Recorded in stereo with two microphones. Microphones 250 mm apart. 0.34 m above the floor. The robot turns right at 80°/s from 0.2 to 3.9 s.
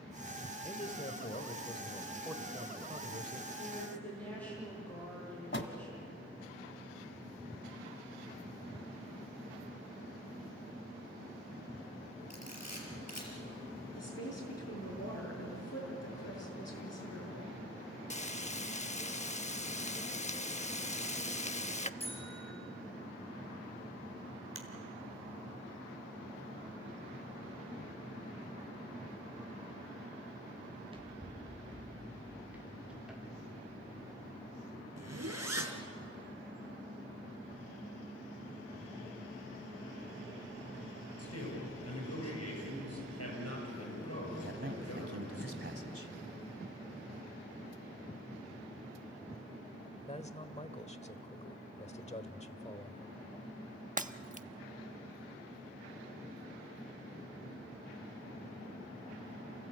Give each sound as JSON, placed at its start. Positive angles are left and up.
{"t": 0.6, "sound": "a man speaking", "azimuth_deg": 45, "distance_m": 1.6}
{"t": 3.6, "sound": "a woman speaking", "side_deg": 30, "distance_m": 9.0}
{"t": 5.5, "sound": "a door slam", "side_deg": 50, "distance_m": 1.5}
{"t": 12.3, "sound": "a camera shutter", "side_deg": 80, "distance_m": 4.5}
{"t": 13.9, "sound": "a woman speaking", "side_deg": 75, "distance_m": 6.0}
{"t": 18.1, "sound": "frying", "side_deg": 25, "distance_m": 0.5}
{"t": 22.0, "sound": "a buzzer", "side_deg": 25, "distance_m": 4.5}
{"t": 24.6, "sound": "a finger snap", "side_deg": -55, "distance_m": 2.5}
{"t": 30.7, "sound": "running footsteps", "side_deg": -20, "distance_m": 3.5}
{"t": 35.0, "sound": "a zipper", "side_deg": -75, "distance_m": 1.9}
{"t": 41.2, "sound": "a man speaking", "side_deg": 70, "distance_m": 7.5}
{"t": 44.5, "sound": "a man speaking", "side_deg": -45, "distance_m": 1.9}
{"t": 50.1, "sound": "a man speaking", "side_deg": 25, "distance_m": 0.9}
{"t": 54.0, "sound": "breaking glass", "side_deg": -30, "distance_m": 0.6}